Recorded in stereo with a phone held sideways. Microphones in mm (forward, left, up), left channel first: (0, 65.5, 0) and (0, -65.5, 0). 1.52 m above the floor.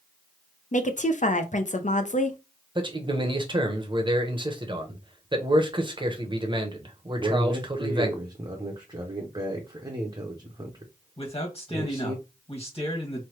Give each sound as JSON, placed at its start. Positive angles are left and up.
{"t": 0.7, "sound": "a woman speaking", "side_deg": 65, "distance_m": 0.5}
{"t": 2.8, "sound": "a man speaking", "side_deg": -35, "distance_m": 0.8}
{"t": 7.2, "sound": "a man speaking", "side_deg": -35, "distance_m": 0.6}
{"t": 11.2, "sound": "a man speaking", "side_deg": 45, "distance_m": 1.6}